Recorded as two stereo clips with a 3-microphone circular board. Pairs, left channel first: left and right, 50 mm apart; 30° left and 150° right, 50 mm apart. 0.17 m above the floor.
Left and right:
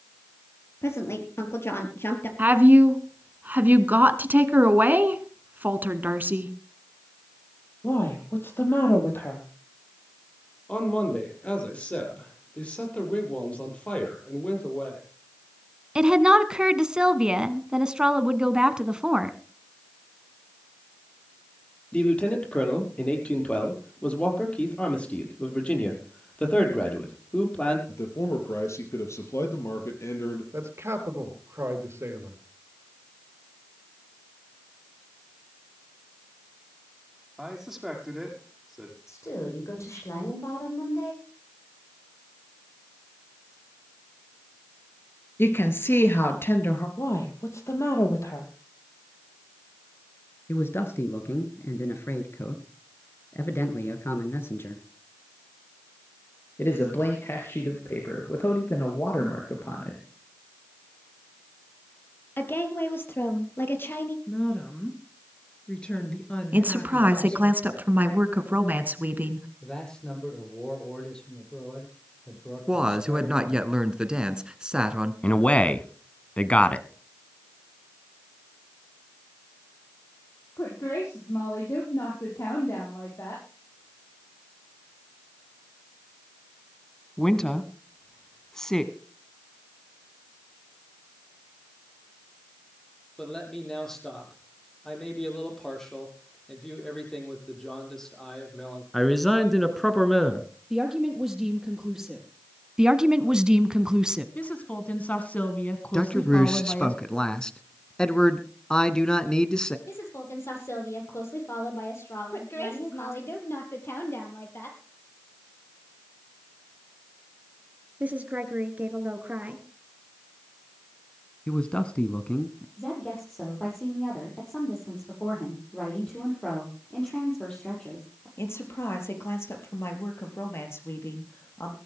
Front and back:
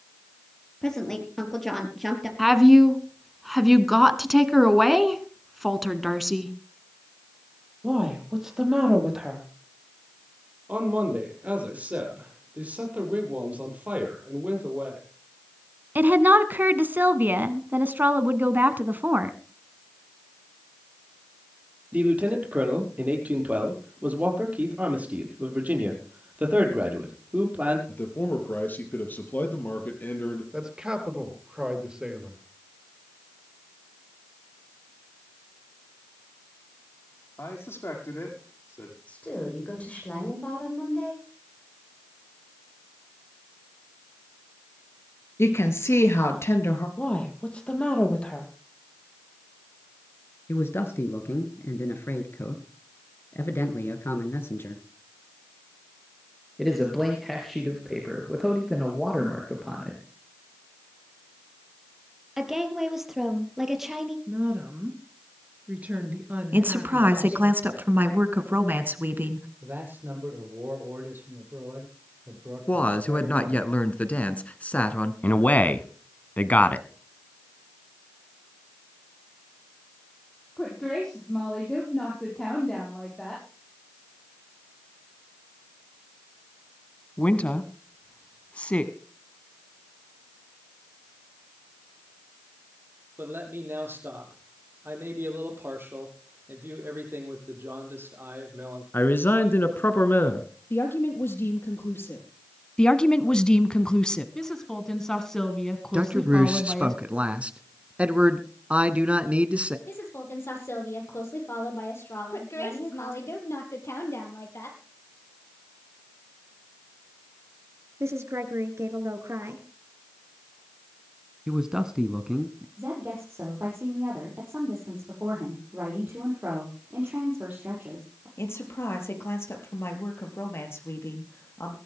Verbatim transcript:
Presently Uncle John jumped up. Have you, have you got to take her away? Faltered Darcy. Why, what's the matter with her? On Monday, as I said, they set their wigwams on fire and went away. It had not occurred to Sylvia that Estralla would go back to the fort. The lieutenant colonel in eighteen twelve was Walker Keith Armistead of Virginia, the third graduate, who planned... At the former price he could have supplied the market and earned... That's capital, cried the sailor. I suspected it, said... Still, you go to Schlangenbad on Monday? You can see how tender her... Why, what's the matter with her? He was dusty looking and in a frayed coat, evidently a common messenger. It is a blank half-sheet of paper without even a watermark upon it. A gangway was thrown, like a Chinese... Madam, returned the unhappy... In surprise, I glanced up from my work of romance weaving. The vast number of war orders from abroad had brought... Waz, who had not yet learned the dance, sat on... In a way, they got it. Good gracious, Molly, don't knock the town down like that. Winter, sick. But let me now stop. I may be a little partial and view everything with the jaundiced eye of melancholy. I resigned in a proper manner. The argument was deemed conclusive. The argument was deemed conclusive. Missus Fulton saw Sylvia closely Doctor Bruce spoke at last. Edward, I do not need to say... Missus Fulton saw Sylvia closely followed by Estralla. But gracious, Molly, don't knock the town down like that. Missus Gregory gave a low cry. He was dusty looking. Zeb guessed so by seeing the other at some distance before him, riding to and fro in transverse stretches. In surprise, I glanced up from my work of romance weaving. Um,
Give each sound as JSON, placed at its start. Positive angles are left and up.
{"t": 0.8, "sound": "a woman speaking", "azimuth_deg": 110, "distance_m": 4.5}
{"t": 2.4, "sound": "a woman speaking", "azimuth_deg": -60, "distance_m": 1.6}
{"t": 7.8, "sound": "a woman speaking", "azimuth_deg": 130, "distance_m": 5.5}
{"t": 10.7, "sound": "a man speaking", "azimuth_deg": 150, "distance_m": 6.0}
{"t": 15.9, "sound": "a woman speaking", "azimuth_deg": -155, "distance_m": 1.3}
{"t": 21.9, "sound": "a man speaking", "azimuth_deg": 155, "distance_m": 5.5}
{"t": 27.9, "sound": "a man speaking", "azimuth_deg": 85, "distance_m": 4.0}
{"t": 30.5, "sound": "a man speaking", "azimuth_deg": -75, "distance_m": 4.0}
{"t": 37.4, "sound": "a man speaking", "azimuth_deg": -5, "distance_m": 6.0}
{"t": 39.1, "sound": "a woman speaking", "azimuth_deg": 95, "distance_m": 10.0}
{"t": 45.4, "sound": "a woman speaking", "azimuth_deg": 55, "distance_m": 3.5}
{"t": 47.0, "sound": "a woman speaking", "azimuth_deg": 100, "distance_m": 4.5}
{"t": 50.5, "sound": "a man speaking", "azimuth_deg": 65, "distance_m": 2.5}
{"t": 56.6, "sound": "a man speaking", "azimuth_deg": 120, "distance_m": 3.0}
{"t": 62.4, "sound": "a woman speaking", "azimuth_deg": 130, "distance_m": 4.0}
{"t": 64.3, "sound": "a woman speaking", "azimuth_deg": 155, "distance_m": 3.0}
{"t": 66.5, "sound": "a woman speaking", "azimuth_deg": -120, "distance_m": 2.5}
{"t": 69.6, "sound": "a man speaking", "azimuth_deg": 165, "distance_m": 6.5}
{"t": 72.7, "sound": "a woman speaking", "azimuth_deg": -25, "distance_m": 1.6}
{"t": 75.2, "sound": "a man speaking", "azimuth_deg": 50, "distance_m": 1.1}
{"t": 80.6, "sound": "a woman speaking", "azimuth_deg": 110, "distance_m": 6.5}
{"t": 87.2, "sound": "a woman speaking", "azimuth_deg": 20, "distance_m": 1.0}
{"t": 93.2, "sound": "a man speaking", "azimuth_deg": 170, "distance_m": 7.0}
{"t": 98.9, "sound": "a man speaking", "azimuth_deg": 0, "distance_m": 1.6}
{"t": 100.7, "sound": "a woman speaking", "azimuth_deg": -5, "distance_m": 5.0}
{"t": 102.8, "sound": "a woman speaking", "azimuth_deg": -30, "distance_m": 1.1}
{"t": 104.3, "sound": "a woman speaking", "azimuth_deg": 105, "distance_m": 1.8}
{"t": 105.9, "sound": "a man speaking", "azimuth_deg": 160, "distance_m": 1.5}
{"t": 109.9, "sound": "a woman speaking", "azimuth_deg": 65, "distance_m": 6.5}
{"t": 112.3, "sound": "a woman speaking", "azimuth_deg": 55, "distance_m": 4.5}
{"t": 118.0, "sound": "a woman speaking", "azimuth_deg": -145, "distance_m": 2.5}
{"t": 121.5, "sound": "a man speaking", "azimuth_deg": 145, "distance_m": 1.2}
{"t": 122.8, "sound": "a woman speaking", "azimuth_deg": 160, "distance_m": 6.0}
{"t": 128.4, "sound": "a woman speaking", "azimuth_deg": 65, "distance_m": 4.5}